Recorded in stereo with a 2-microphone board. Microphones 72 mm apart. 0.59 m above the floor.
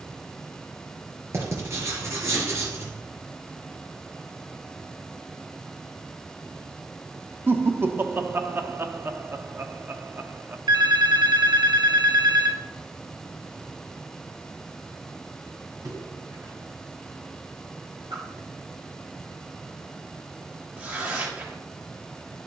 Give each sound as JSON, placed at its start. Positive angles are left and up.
{"t": 1.3, "sound": "writing", "side_deg": -40, "distance_m": 3.0}
{"t": 7.5, "sound": "laughter", "side_deg": -30, "distance_m": 0.8}
{"t": 10.7, "sound": "a phone ringing", "side_deg": -70, "distance_m": 0.9}
{"t": 15.8, "sound": "a splash", "side_deg": -60, "distance_m": 4.0}
{"t": 18.1, "sound": "a whoosh", "side_deg": -75, "distance_m": 4.5}
{"t": 20.8, "sound": "tearing paper", "side_deg": -25, "distance_m": 4.0}